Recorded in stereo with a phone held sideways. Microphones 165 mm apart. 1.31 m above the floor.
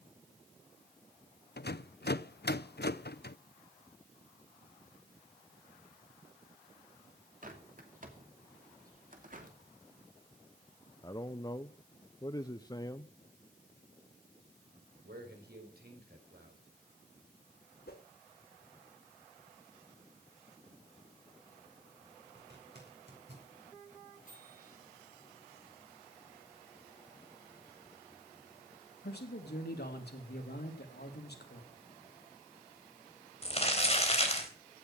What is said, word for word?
I don't know. What is it, Sam? Where had he obtained that cloud? Percival journeyed on till he arrived at Arthur's court.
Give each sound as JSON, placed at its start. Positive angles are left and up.
{"t": 1.6, "sound": "a rattle", "side_deg": 70, "distance_m": 0.6}
{"t": 7.4, "sound": "a bird", "side_deg": -50, "distance_m": 2.5}
{"t": 11.0, "sound": "a man speaking", "side_deg": 25, "distance_m": 0.7}
{"t": 15.1, "sound": "a man speaking", "side_deg": -70, "distance_m": 5.0}
{"t": 17.9, "sound": "a whoosh", "side_deg": 65, "distance_m": 1.8}
{"t": 22.4, "sound": "a zipper", "side_deg": -85, "distance_m": 6.0}
{"t": 24.3, "sound": "a microwave", "side_deg": 50, "distance_m": 7.5}
{"t": 29.0, "sound": "a man speaking", "side_deg": 70, "distance_m": 3.5}
{"t": 33.4, "sound": "crumpling", "side_deg": 35, "distance_m": 3.0}